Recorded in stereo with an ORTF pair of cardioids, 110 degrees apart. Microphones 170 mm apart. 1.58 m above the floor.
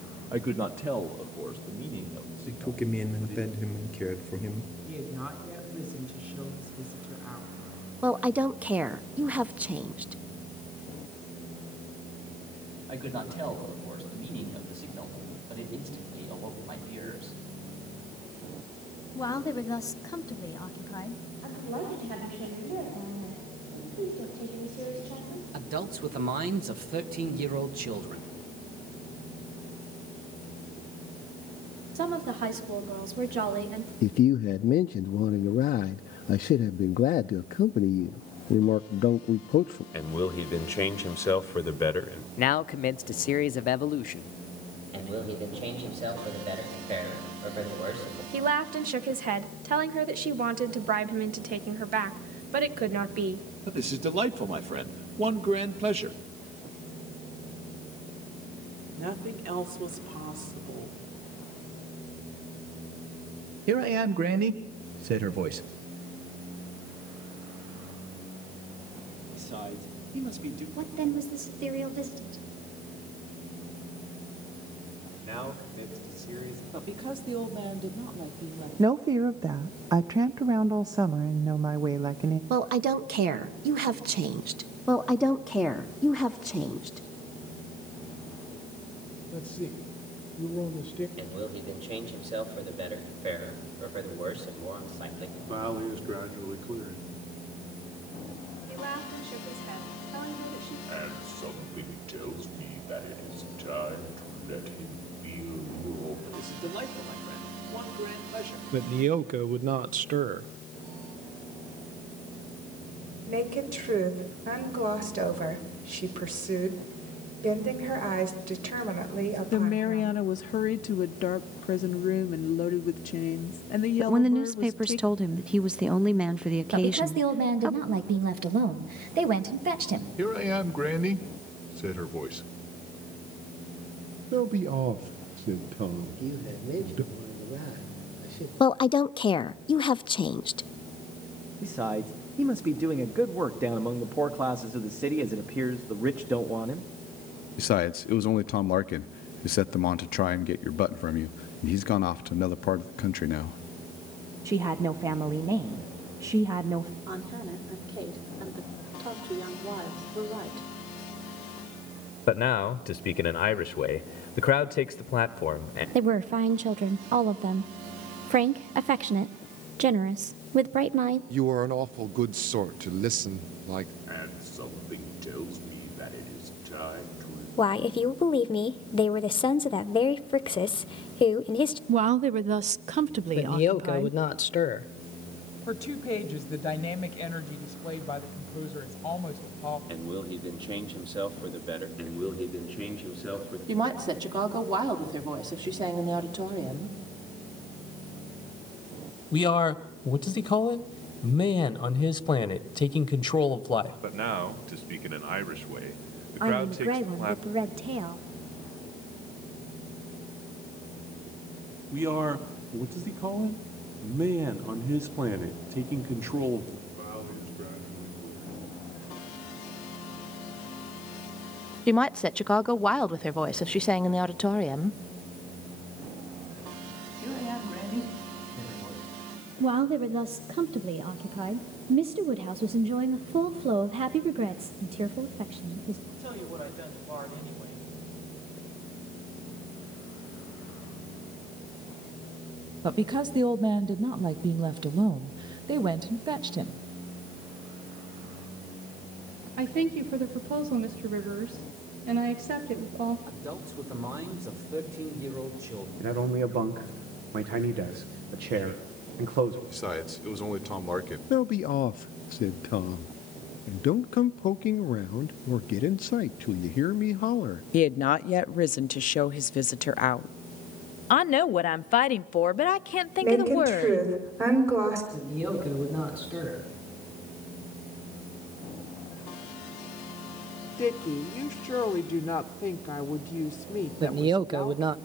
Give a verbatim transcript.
I could not tell, of course, the meaning of the signal. They took him in and fed him and cared for him. He had not yet risen to show his visitor out. Well, I don't care. You have changed. I could not tell, of course, the meaning of the signal, but it instantly awoke my fears. While they were thus comfortably occupied, a delighted to have you here, and please don't take any serious judgment. Adults with the minds of thirteen-year-old children. Some of the high school girls were jolly and... If you had mentioned wanting a ride, I should have been glad to accompany you, remarked Dunk reproachful. And will he then change himself for the better? And... Now commenced a series of evolution. And will he then change himself for the better, fairer, or for the worse? He laughed and shook his head, telling her that she wanted to bribe him into taking her back, but it could not be. But this is delightful, my friend. One grand pleasure. Nothing else was possible. Here I am, Granny, said her voice. Besides, he must be due. What then was this ethereal visit? Now commenced a series. But because the old man did not like being left. No fear of that. I've tramped around all summer and know my way like an... Well, I don't care. You have changed. Well, I don't care. You have changed. Let's see. You were on the stick. And will he then change himself for the better, fairer, or for the worse and more unsightly? The valley is gradually clearing. He laughed and shook his head, telling her that she... And something tells me that it is time to let him feel your... This is delightful, my friend. One grand pleasure. But Nyoka would not stir. Naked truth, unglossed over, she pursued, bending her eyes determinately upon... The Mariana was hurried to a dark prison room and loaded with chains, and the yellow... But when the newspapers told him that he was the only man for the occasion... But because the old man did not like being left alone, they went and fetched him. Here I am, Granny, said her voice. They'll be off, said Tom. You had mentioned wanting to ride. I should... Well, I don't care. You have changed. Besides, he must be doing a good work down among the poor classes of the city, as it appears the rich don't want him. Besides, it was only Tom Larkin who set them on to try and get your button from you, and he's gone off to another part of the country now. She had no family name. She had no... Aunt Hannah and Kate and the top two young wives were right. But now, to speak in an Irish way, the crowd takes the platform and... They were fine children, all of them. Frank, affectionate, generous, with bright mind. You are an awful good sort to listen like... And something tells me that it is time to... Why, if you will believe me, they were the sons of that very Phrixus who, in his... While they were thus comfortably occupied... But Nyoka would not stir. For two pages, the dynamic energy displayed by the composer is almost appalling. And will he then change himself for the better? And will he then change himself for... You might set Chicago wild with her voice if she sang in the auditorium. We are, what does he call it? Man on his planet, taking control of life. But now, to speak in an Irish way, the crowd I'm takes the platform... with the red tail. We are, what does he call it? Man on his planet, taking control of the valley is gradually. She might set Chicago wild with her voice if she sang in the auditorium. Here I am, Randy. While they were thus comfortably occupied, Mister Woodhouse was enjoying a full flow of happy regrets and tearful affection. His I'll tell you what I've done to Bart anyway. But because the old man did not like being left alone, they went and fetched him. I thank you for the proposal, Mister Rivers, and I accept it with all... Adults with the minds of thirteen-year-old children. Not only a bunk, my tiny desk, a chair, and clothes. Besides, it was only Tom Larkin. They'll be off, said Tom. And don't come poking around or get in sight till you hear me holler. He had not yet risen to show his visitor out. I know what I'm fighting for, but I can't think Make of the word. True. I'm glossed. Nyoka would not stir. Dickie, you surely do not think I would use meat. But Nyoka would not.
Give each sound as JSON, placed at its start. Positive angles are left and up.
{"t": 0.3, "sound": "a man speaking", "azimuth_deg": -20, "distance_m": 1.0}
{"t": 2.5, "sound": "a man speaking", "azimuth_deg": 5, "distance_m": 3.0}
{"t": 4.9, "sound": "a woman speaking", "azimuth_deg": -10, "distance_m": 5.0}
{"t": 8.0, "sound": "a woman speaking", "azimuth_deg": -10, "distance_m": 0.9}
{"t": 12.9, "sound": "a man speaking", "azimuth_deg": -35, "distance_m": 9.5}
{"t": 19.1, "sound": "a woman speaking", "azimuth_deg": 20, "distance_m": 1.5}
{"t": 21.4, "sound": "a woman speaking", "azimuth_deg": -70, "distance_m": 9.0}
{"t": 25.5, "sound": "a man speaking", "azimuth_deg": -60, "distance_m": 2.5}
{"t": 31.9, "sound": "a woman speaking", "azimuth_deg": -65, "distance_m": 4.5}
{"t": 34.0, "sound": "a man speaking", "azimuth_deg": 55, "distance_m": 0.5}
{"t": 39.9, "sound": "a man speaking", "azimuth_deg": 20, "distance_m": 1.3}
{"t": 42.4, "sound": "a man speaking", "azimuth_deg": 60, "distance_m": 0.6}
{"t": 44.9, "sound": "a man speaking", "azimuth_deg": -40, "distance_m": 7.5}
{"t": 48.3, "sound": "a woman speaking", "azimuth_deg": -60, "distance_m": 1.7}
{"t": 53.7, "sound": "a man speaking", "azimuth_deg": -40, "distance_m": 2.0}
{"t": 59.0, "sound": "a woman speaking", "azimuth_deg": -55, "distance_m": 3.5}
{"t": 63.7, "sound": "a man speaking", "azimuth_deg": -65, "distance_m": 1.3}
{"t": 69.3, "sound": "a man speaking", "azimuth_deg": -40, "distance_m": 4.0}
{"t": 70.8, "sound": "a woman speaking", "azimuth_deg": -55, "distance_m": 4.0}
{"t": 75.2, "sound": "a man speaking", "azimuth_deg": -35, "distance_m": 7.5}
{"t": 76.7, "sound": "a woman speaking", "azimuth_deg": -30, "distance_m": 3.5}
{"t": 78.8, "sound": "a woman speaking", "azimuth_deg": -20, "distance_m": 0.8}
{"t": 82.5, "sound": "a woman speaking", "azimuth_deg": -70, "distance_m": 1.7}
{"t": 84.9, "sound": "a woman speaking", "azimuth_deg": 0, "distance_m": 1.1}
{"t": 89.3, "sound": "a man speaking", "azimuth_deg": 10, "distance_m": 1.6}
{"t": 91.2, "sound": "a man speaking", "azimuth_deg": -40, "distance_m": 7.5}
{"t": 95.4, "sound": "a man speaking", "azimuth_deg": -30, "distance_m": 5.0}
{"t": 98.7, "sound": "a woman speaking", "azimuth_deg": -70, "distance_m": 4.5}
{"t": 100.9, "sound": "a man speaking", "azimuth_deg": -35, "distance_m": 8.5}
{"t": 106.3, "sound": "a man speaking", "azimuth_deg": -65, "distance_m": 5.5}
{"t": 108.7, "sound": "a man speaking", "azimuth_deg": -55, "distance_m": 0.9}
{"t": 113.3, "sound": "a woman speaking", "azimuth_deg": -55, "distance_m": 6.0}
{"t": 119.5, "sound": "a woman speaking", "azimuth_deg": 50, "distance_m": 0.6}
{"t": 124.0, "sound": "a woman speaking", "azimuth_deg": -5, "distance_m": 0.6}
{"t": 126.7, "sound": "a woman speaking", "azimuth_deg": -65, "distance_m": 3.0}
{"t": 130.2, "sound": "a man speaking", "azimuth_deg": -5, "distance_m": 2.0}
{"t": 134.3, "sound": "a man speaking", "azimuth_deg": -45, "distance_m": 1.1}
{"t": 136.0, "sound": "a man speaking", "azimuth_deg": -65, "distance_m": 5.5}
{"t": 138.6, "sound": "a woman speaking", "azimuth_deg": 30, "distance_m": 0.6}
{"t": 141.6, "sound": "a man speaking", "azimuth_deg": -10, "distance_m": 1.2}
{"t": 147.6, "sound": "a man speaking", "azimuth_deg": 65, "distance_m": 0.5}
{"t": 154.4, "sound": "a woman speaking", "azimuth_deg": -20, "distance_m": 1.2}
{"t": 157.1, "sound": "a woman speaking", "azimuth_deg": -25, "distance_m": 5.0}
{"t": 162.3, "sound": "a man speaking", "azimuth_deg": 55, "distance_m": 0.9}
{"t": 165.9, "sound": "a woman speaking", "azimuth_deg": -50, "distance_m": 1.0}
{"t": 171.3, "sound": "a man speaking", "azimuth_deg": -60, "distance_m": 0.5}
{"t": 174.1, "sound": "a man speaking", "azimuth_deg": -20, "distance_m": 4.0}
{"t": 177.6, "sound": "a woman speaking", "azimuth_deg": 30, "distance_m": 1.0}
{"t": 181.9, "sound": "a woman speaking", "azimuth_deg": -45, "distance_m": 0.7}
{"t": 183.3, "sound": "a man speaking", "azimuth_deg": 50, "distance_m": 0.9}
{"t": 185.7, "sound": "a woman speaking", "azimuth_deg": 20, "distance_m": 1.5}
{"t": 189.9, "sound": "a man speaking", "azimuth_deg": -25, "distance_m": 2.5}
{"t": 192.0, "sound": "a man speaking", "azimuth_deg": -5, "distance_m": 4.5}
{"t": 193.7, "sound": "a woman speaking", "azimuth_deg": -25, "distance_m": 3.5}
{"t": 199.3, "sound": "a man speaking", "azimuth_deg": 30, "distance_m": 1.2}
{"t": 204.0, "sound": "a man speaking", "azimuth_deg": -70, "distance_m": 1.8}
{"t": 206.4, "sound": "a woman speaking", "azimuth_deg": -35, "distance_m": 1.5}
{"t": 211.9, "sound": "a man speaking", "azimuth_deg": -15, "distance_m": 1.6}
{"t": 216.9, "sound": "a man speaking", "azimuth_deg": -60, "distance_m": 5.5}
{"t": 221.9, "sound": "a woman speaking", "azimuth_deg": 5, "distance_m": 0.5}
{"t": 227.2, "sound": "a man speaking", "azimuth_deg": -10, "distance_m": 5.0}
{"t": 229.6, "sound": "a woman speaking", "azimuth_deg": -35, "distance_m": 1.2}
{"t": 236.1, "sound": "a man speaking", "azimuth_deg": -35, "distance_m": 8.5}
{"t": 242.8, "sound": "a woman speaking", "azimuth_deg": -25, "distance_m": 1.3}
{"t": 249.6, "sound": "a woman speaking", "azimuth_deg": -60, "distance_m": 2.0}
{"t": 253.3, "sound": "a man speaking", "azimuth_deg": -15, "distance_m": 3.5}
{"t": 256.0, "sound": "a man speaking", "azimuth_deg": -70, "distance_m": 2.0}
{"t": 259.7, "sound": "a man speaking", "azimuth_deg": 0, "distance_m": 1.7}
{"t": 261.3, "sound": "a man speaking", "azimuth_deg": 60, "distance_m": 0.5}
{"t": 267.7, "sound": "a woman speaking", "azimuth_deg": 55, "distance_m": 0.5}
{"t": 271.1, "sound": "a woman speaking", "azimuth_deg": 50, "distance_m": 0.5}
{"t": 273.2, "sound": "a woman speaking", "azimuth_deg": -15, "distance_m": 5.5}
{"t": 275.1, "sound": "a man speaking", "azimuth_deg": -10, "distance_m": 5.5}
{"t": 280.8, "sound": "a woman speaking", "azimuth_deg": 15, "distance_m": 1.1}
{"t": 284.0, "sound": "a man speaking", "azimuth_deg": -25, "distance_m": 0.9}